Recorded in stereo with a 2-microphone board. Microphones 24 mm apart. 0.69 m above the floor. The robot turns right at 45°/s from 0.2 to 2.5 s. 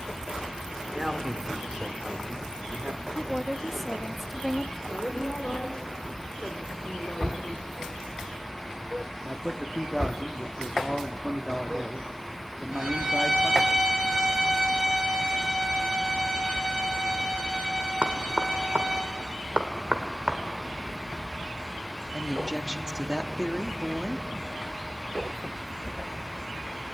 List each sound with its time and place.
0.9 s a man speaking: centre (ahead or behind), 2 m; by 3.0 s 60° right (ahead or behind), 2 m
3.1 s a woman speaking: 5° left (ahead or behind), 0.6 m
4.9 s a woman speaking: 45° left (ahead or behind), 2 m
9.2 s a man speaking: centre (ahead or behind), 1.0 m
12.7 s a violin: 30° right (ahead or behind), 5.5 m
18.0 s knocking: 45° right (ahead or behind), 1.7 m
22.1 s a woman speaking: 35° right (ahead or behind), 1.4 m